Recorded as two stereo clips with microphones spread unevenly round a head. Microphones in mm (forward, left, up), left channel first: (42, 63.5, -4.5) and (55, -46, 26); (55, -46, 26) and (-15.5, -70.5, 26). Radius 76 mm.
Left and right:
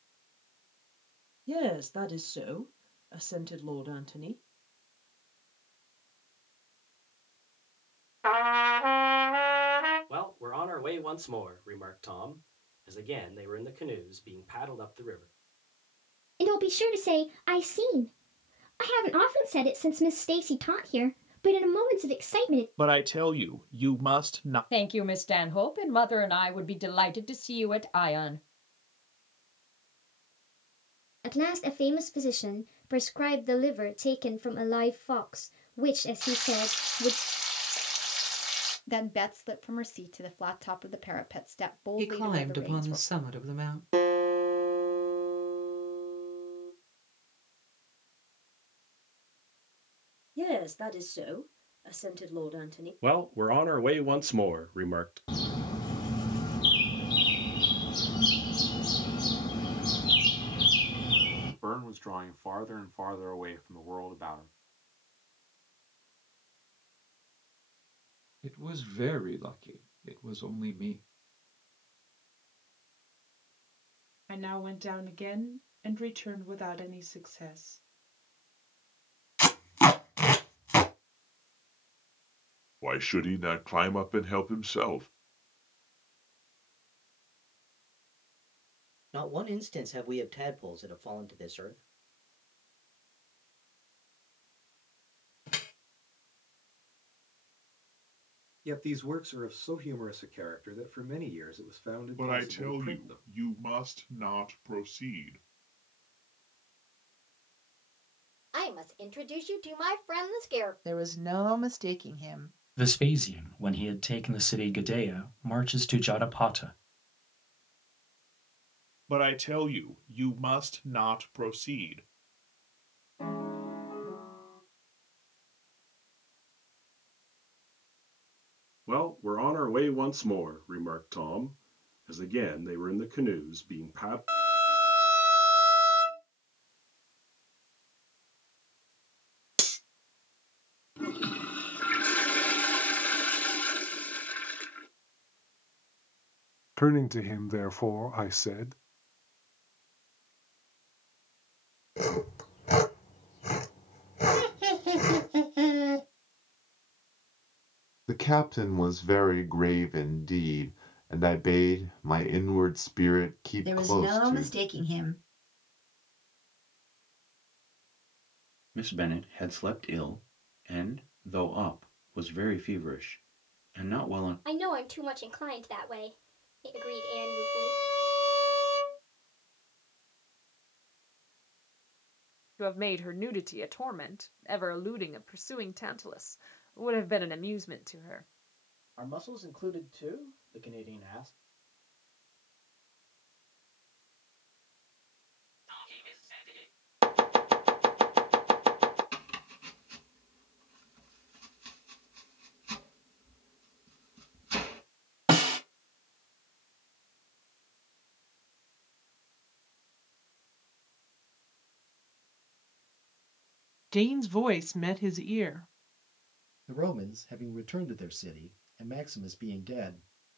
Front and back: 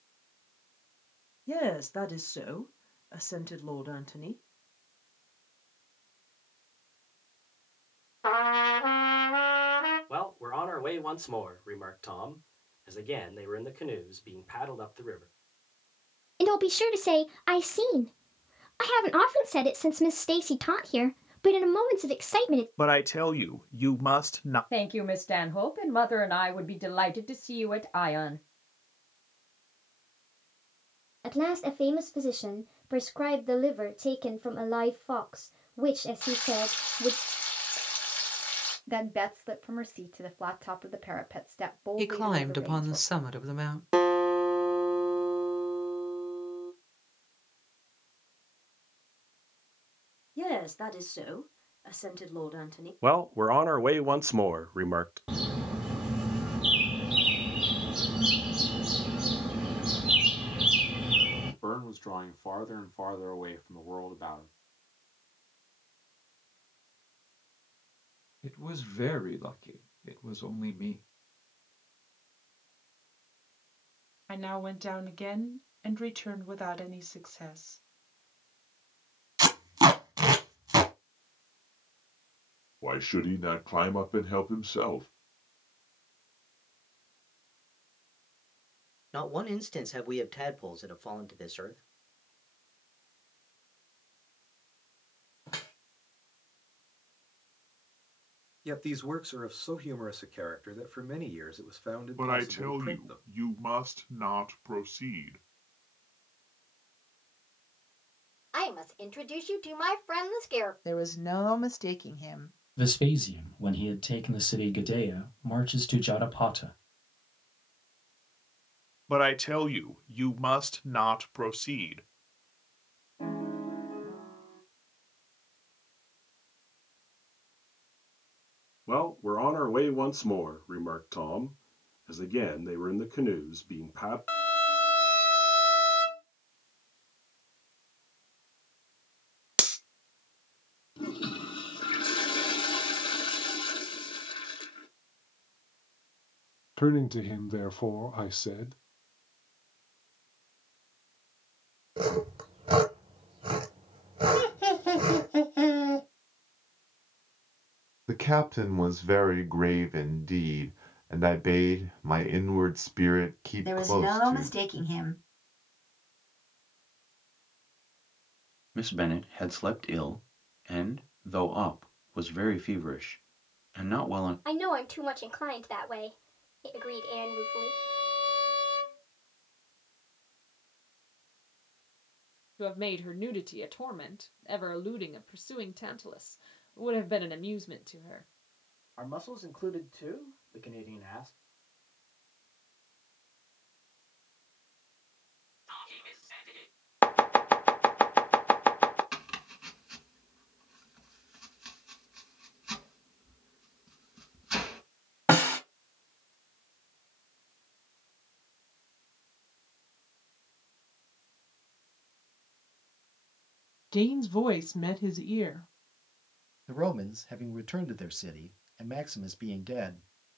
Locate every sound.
1.5 s a woman speaking: 40° right, 1.3 m
8.2 s a trumpet: 5° right, 1.4 m
10.1 s a man speaking: 50° right, 3 m
16.4 s a woman speaking: 70° right, 0.5 m
22.8 s a woman speaking: 30° right, 0.6 m
24.7 s a woman speaking: 85° left, 0.7 m
31.2 s a woman speaking: 115° left, 0.5 m
36.2 s frying: 25° right, 1.1 m
38.9 s a woman speaking: 125° left, 0.5 m
42.0 s a woman speaking: 75° right, 1.1 m
43.9 s a guitar: 85° right, 0.8 m
50.4 s a woman speaking: 50° right, 2 m
53.0 s a man speaking: 105° right, 0.5 m
55.3 s a bird: 130° left, 1.0 m
61.6 s a man speaking: 15° right, 1.7 m
68.4 s a man speaking: 30° right, 1.0 m
74.3 s a woman speaking: 65° right, 2.5 m
79.4 s tape being pulled: 165° left, 0.9 m
82.8 s a man speaking: 20° left, 0.9 m
89.1 s a man speaking: 60° right, 1.5 m
95.5 s dripping: 90° left, 0.6 m
98.7 s a man speaking: 75° right, 2.5 m
102.2 s a woman speaking: 100° right, 1.0 m
108.5 s a woman speaking: 50° right, 3 m
110.8 s a woman speaking: 25° right, 0.9 m
112.8 s a man speaking: 10° left, 1.4 m
119.1 s a woman speaking: 65° right, 0.8 m
123.2 s a piano: 50° left, 1.1 m
128.9 s a man speaking: 25° right, 2 m
134.3 s a violin: 35° right, 1.0 m
139.6 s cutlery clinking: 85° right, 1.1 m
141.0 s a toilet flushing: 25° left, 0.7 m
146.8 s a man speaking: 35° left, 0.5 m
152.0 s sawing: 150° left, 0.6 m
154.3 s laughter: 45° right, 2.5 m
158.1 s a man speaking: 145° left, 0.7 m
163.7 s a woman speaking: 40° right, 3.5 m
168.8 s a man speaking: 65° right, 2 m
174.4 s a woman speaking: 50° right, 3 m
176.8 s a violin: 60° left, 0.8 m
182.6 s a woman speaking: 35° left, 0.7 m
189.0 s a man speaking: 45° right, 3 m
195.7 s whispering: 65° right, 2 m
197.0 s chopping: 50° right, 0.7 m
199.1 s chopping: 75° right, 2.5 m
205.3 s a snare drum: 45° right, 3 m
213.9 s a woman speaking: 15° left, 0.8 m
216.7 s a man speaking: 80° right, 1.5 m